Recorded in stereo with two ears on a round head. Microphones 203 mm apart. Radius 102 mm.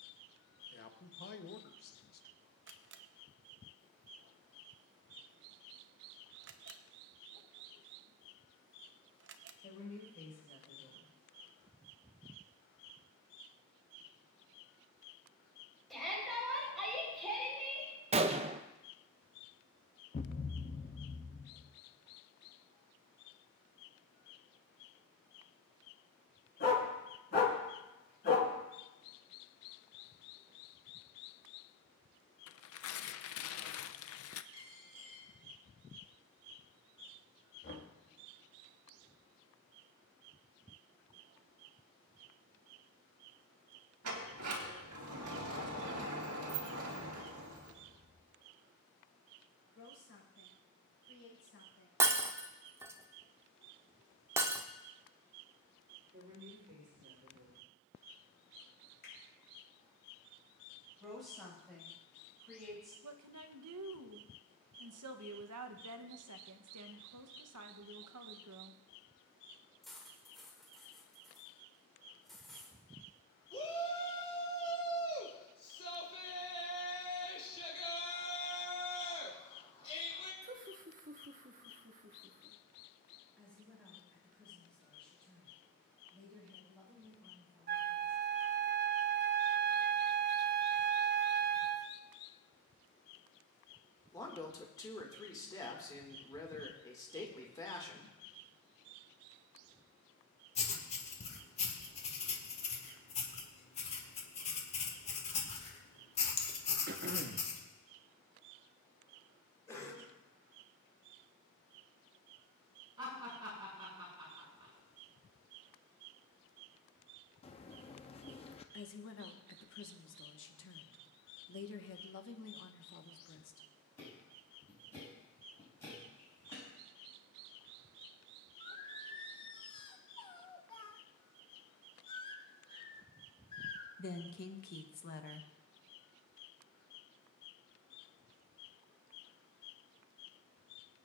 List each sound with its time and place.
0.7 s a man speaking: 50° left (ahead or behind), 1.1 m
2.7 s a camera shutter: 55° right (ahead or behind), 0.6 m
9.6 s a woman speaking: 35° left (ahead or behind), 5 m
15.9 s a shout: centre (ahead or behind), 4.5 m
18.1 s a gunshot: 30° right (ahead or behind), 0.5 m
20.1 s a thud: 35° left (ahead or behind), 0.7 m
26.6 s a dog barking: 50° left (ahead or behind), 3.5 m
32.5 s tearing paper: 70° left (ahead or behind), 0.6 m
34.5 s a dropped coin: 30° right (ahead or behind), 6.5 m
37.6 s knocking: 50° left (ahead or behind), 2 m
44.0 s a sliding door: 75° right (ahead or behind), 2 m
49.8 s a woman speaking: 65° left (ahead or behind), 5.5 m
52.0 s breaking glass: 15° right (ahead or behind), 0.9 m
56.1 s a woman speaking: 45° right (ahead or behind), 3.5 m
59.0 s a finger snap: 50° left (ahead or behind), 6 m
61.0 s a woman speaking: centre (ahead or behind), 6 m
63.0 s a woman speaking: 80° right, 1.0 m
69.8 s cutlery clinking: centre (ahead or behind), 2 m
73.5 s a shout: 30° left (ahead or behind), 4 m
80.4 s laughter: 40° right (ahead or behind), 1.3 m
83.4 s a woman speaking: 5° left (ahead or behind), 6 m
87.7 s a flute: 45° right (ahead or behind), 0.6 m
94.1 s a man speaking: 15° left (ahead or behind), 2 m
100.5 s writing: 30° left (ahead or behind), 1.7 m
106.9 s throat clearing: 45° right (ahead or behind), 1.1 m
109.7 s a cough: 15° left (ahead or behind), 4 m
113.0 s laughter: 20° right (ahead or behind), 7 m
117.4 s breathing: 30° left (ahead or behind), 0.7 m
118.7 s a woman speaking: 60° left (ahead or behind), 1.4 m
124.0 s ticking: 10° left (ahead or behind), 7.5 m
128.6 s singing: 25° left (ahead or behind), 0.8 m
134.0 s a woman speaking: 45° left (ahead or behind), 1.1 m